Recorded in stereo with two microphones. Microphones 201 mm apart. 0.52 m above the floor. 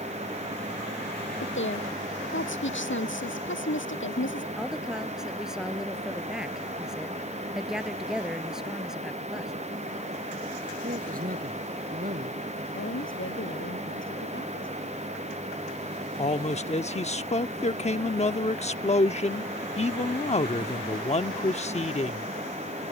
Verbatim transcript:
There, that speech sounds as pessimistic as Missus All the clouds that we saw a little further back, he said, had gathered together and the storm was about to bust. That was nothing. Almost as he spoke, there came another explosion, even louder than the one preceding.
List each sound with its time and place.
1.4 s a woman speaking: 70° left (ahead or behind)
4.6 s a woman speaking: centre (ahead or behind)
10.8 s a man speaking: 45° right (ahead or behind)
12.7 s a woman speaking: 80° left
16.2 s a man speaking: 35° left (ahead or behind)